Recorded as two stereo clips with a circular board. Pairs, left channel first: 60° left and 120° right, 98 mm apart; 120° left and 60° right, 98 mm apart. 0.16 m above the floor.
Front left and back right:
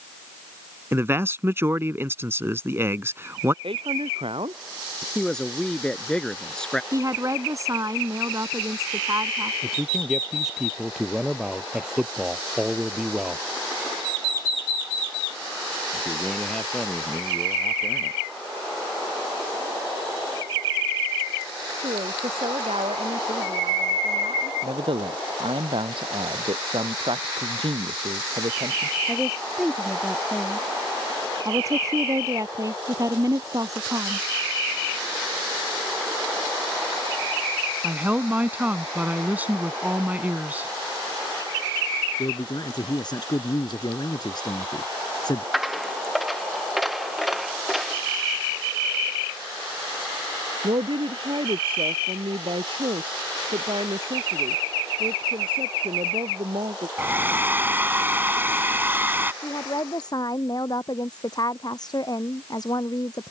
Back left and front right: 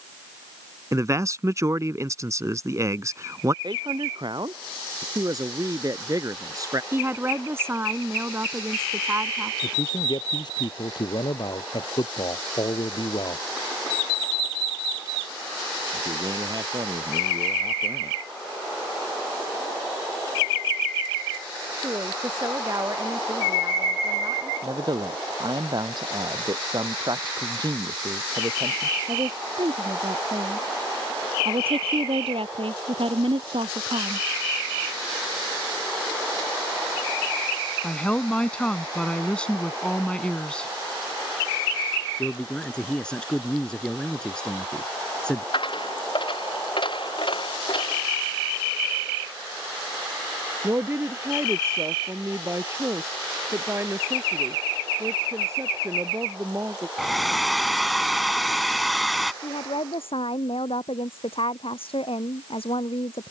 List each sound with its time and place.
0.9 s a man speaking: 80° right
3.6 s a man speaking: 100° right
5.2 s a man speaking: 20° right
6.9 s a woman speaking: 105° right
9.6 s a man speaking: 155° left
15.9 s a man speaking: 20° right
21.8 s a woman speaking: 115° right
24.6 s a man speaking: 100° right
29.1 s a woman speaking: 30° right
31.4 s a woman speaking: 70° right
37.8 s a woman speaking: 175° right
42.2 s a man speaking: 40° left
45.5 s a dropped coin: 150° left
50.6 s a woman speaking: 120° right
57.0 s a hair dryer: 150° right
59.4 s a woman speaking: 105° left